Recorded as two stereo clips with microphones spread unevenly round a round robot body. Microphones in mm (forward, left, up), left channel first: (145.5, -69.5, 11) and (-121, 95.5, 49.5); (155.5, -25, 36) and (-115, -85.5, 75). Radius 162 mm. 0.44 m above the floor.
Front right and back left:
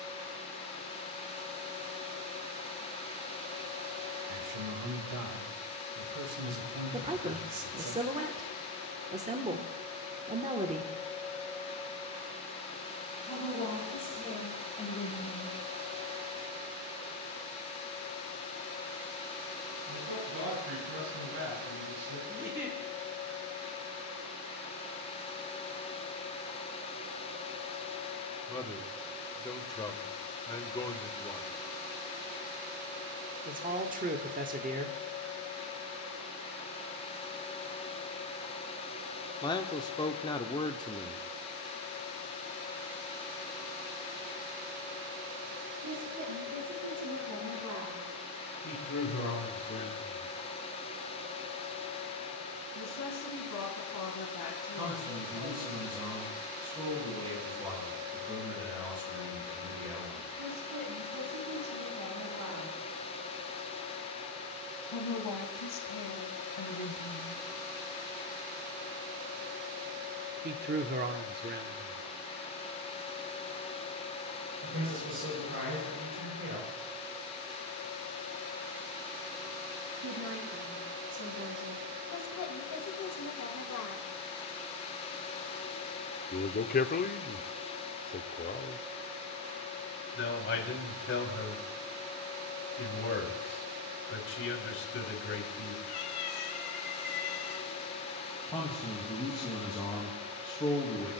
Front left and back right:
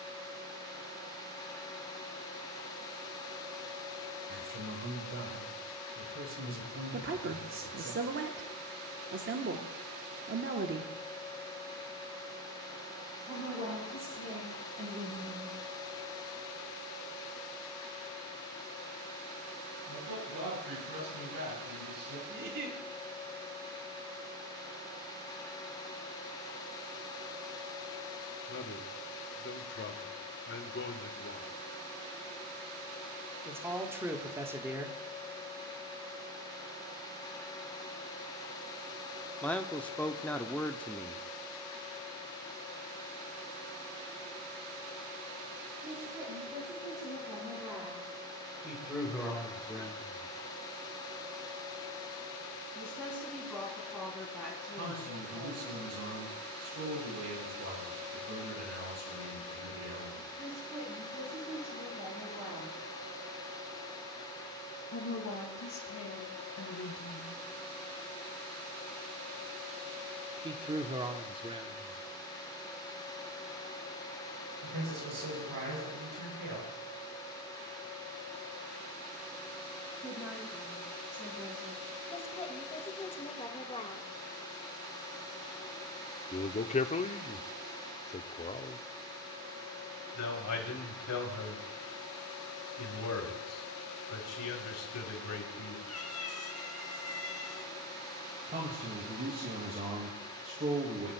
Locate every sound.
4.3 s a man speaking: 145° left, 2.5 m
6.9 s a woman speaking: 150° right, 1.2 m
13.3 s a woman speaking: 100° right, 8.5 m
19.9 s a man speaking: straight behind, 7.5 m
22.3 s a giggle: 125° right, 2.5 m
28.5 s a man speaking: 40° left, 1.5 m
33.5 s a man speaking: 105° left, 1.3 m
39.4 s a man speaking: 40° right, 0.7 m
45.8 s a woman speaking: 110° left, 4.5 m
48.6 s a man speaking: 75° right, 3 m
52.8 s a woman speaking: 75° right, 3.5 m
54.7 s a man speaking: 135° right, 9.5 m
60.4 s a woman speaking: 120° left, 5.5 m
64.9 s a woman speaking: 20° right, 2.5 m
70.4 s a man speaking: 125° left, 1.0 m
74.6 s a man speaking: 160° right, 9.5 m
80.0 s a woman speaking: 100° left, 3.5 m
82.1 s a woman speaking: 50° right, 2 m
86.3 s a man speaking: 15° right, 0.8 m
90.1 s a man speaking: 15° left, 3 m
95.9 s a cat meowing: 25° right, 1.7 m
98.5 s a man speaking: 105° right, 2.5 m